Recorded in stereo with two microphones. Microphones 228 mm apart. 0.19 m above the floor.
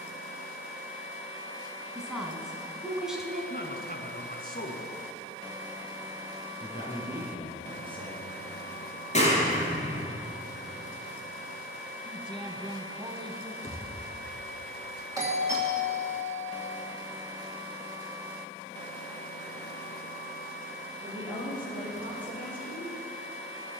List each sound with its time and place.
1.9 s a woman speaking: centre (ahead or behind), 1.6 m
3.5 s a man speaking: 40° left (ahead or behind), 1.4 m
6.6 s a man speaking: 20° left (ahead or behind), 3 m
9.1 s a clap: 30° left (ahead or behind), 3 m
12.1 s a man speaking: 20° right (ahead or behind), 1.0 m
13.6 s a pop: 30° left (ahead or behind), 1.1 m
15.2 s a doorbell: 15° right (ahead or behind), 2.5 m
21.0 s a woman speaking: 20° left (ahead or behind), 5 m